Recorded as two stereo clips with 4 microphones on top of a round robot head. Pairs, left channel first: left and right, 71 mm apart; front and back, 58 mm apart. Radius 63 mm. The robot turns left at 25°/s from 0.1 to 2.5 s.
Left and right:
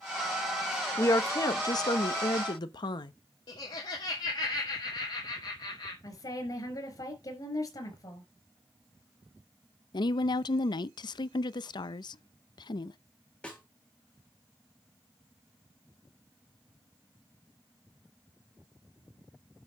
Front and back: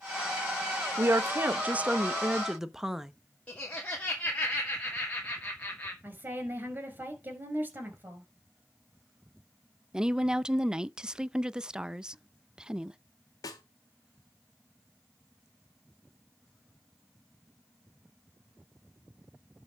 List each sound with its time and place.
1.0 s a woman speaking: 135° left, 1.0 m; by 3.1 s 100° left, 1.0 m
3.5 s laughter: 70° left, 2 m
6.0 s a woman speaking: 125° left, 5 m
9.9 s a woman speaking: 105° left, 0.5 m
13.4 s a snare drum: 10° left, 1.9 m